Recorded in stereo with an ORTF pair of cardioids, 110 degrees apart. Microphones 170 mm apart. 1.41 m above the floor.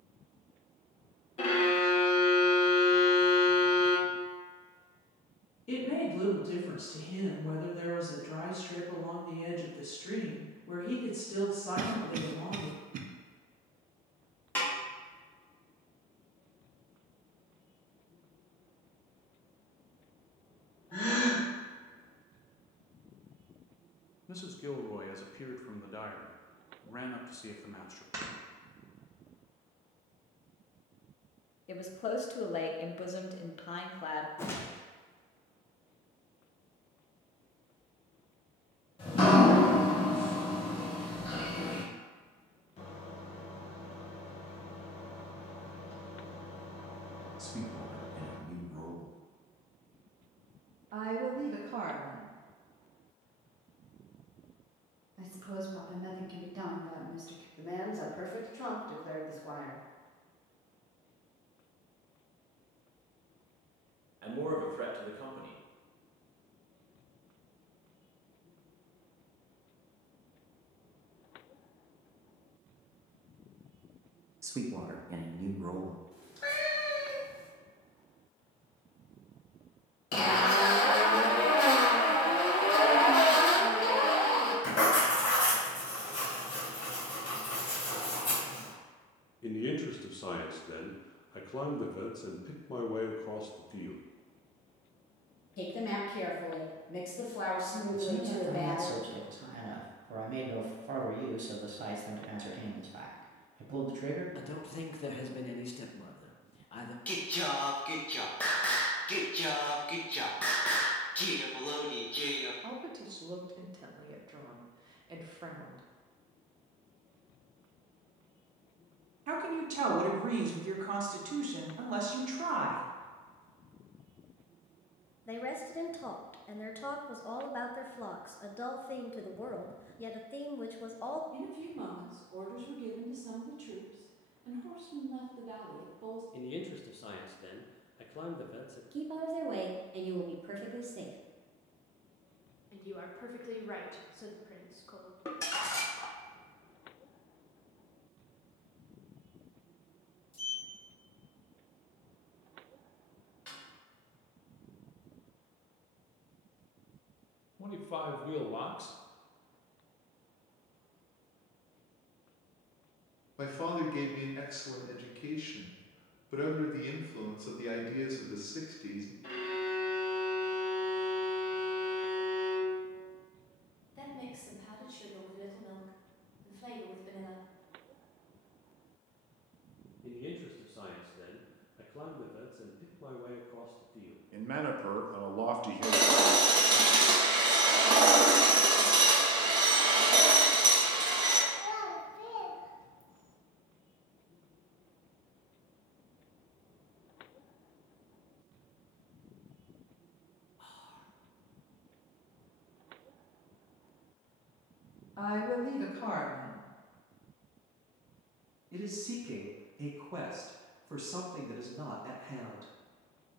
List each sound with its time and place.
1.4 s a violin: 40° left, 0.9 m
5.7 s a woman speaking: 45° left, 1.6 m
11.8 s a cough: 55° right, 0.6 m
14.6 s a snare drum: 10° left, 1.2 m
20.9 s a gasp: 10° left, 1.5 m
24.3 s a man speaking: 20° left, 0.6 m
28.1 s snoring: 20° right, 0.8 m
31.7 s a woman speaking: 45° left, 0.6 m
34.4 s a whoosh: 15° left, 0.5 m
39.0 s dripping: 35° left, 1.6 m
42.8 s a microwave: 40° left, 0.7 m
47.4 s a man speaking: straight ahead, 1.4 m
50.9 s a woman speaking: 55° right, 0.6 m
55.2 s a woman speaking: 25° right, 1.1 m
57.6 s a man speaking: 20° left, 1.4 m
64.2 s a man speaking: 70° right, 1.1 m
74.4 s a man speaking: 15° right, 0.6 m
76.1 s a cat meowing: 25° left, 2.0 m
80.1 s a zipper: 65° left, 1.5 m
84.6 s writing: 50° left, 1.9 m
89.4 s a man speaking: 25° left, 0.7 m
95.6 s a woman speaking: 65° left, 1.5 m
97.9 s a man speaking: 55° right, 1.1 m
104.3 s a man speaking: 40° left, 0.7 m
107.1 s singing: 10° left, 0.6 m
112.6 s a woman speaking: 25° right, 0.8 m
119.3 s a woman speaking: 55° right, 0.9 m
125.3 s a woman speaking: 15° left, 0.6 m
131.3 s a woman speaking: 45° right, 0.9 m
136.3 s a man speaking: 40° left, 0.6 m
138.9 s a woman speaking: 40° right, 0.8 m
142.7 s a woman speaking: 15° left, 0.9 m
145.2 s crumpling: 20° left, 0.6 m
150.3 s a sliding door: 40° left, 1.0 m
153.5 s a snare drum: 10° left, 1.5 m
157.6 s a man speaking: 50° left, 0.7 m
163.4 s a man speaking: 60° left, 1.1 m
169.2 s a violin: 50° left, 1.7 m
173.9 s a woman speaking: 25° left, 1.7 m
180.0 s a man speaking: 20° left, 0.7 m
184.3 s a man speaking: 60° right, 0.6 m
185.8 s hammering: 30° right, 0.6 m
191.5 s a child speaking: 65° left, 0.9 m
200.6 s whispering: 40° left, 0.6 m
205.2 s a woman speaking: 30° left, 1.2 m
208.7 s a man speaking: 20° right, 1.2 m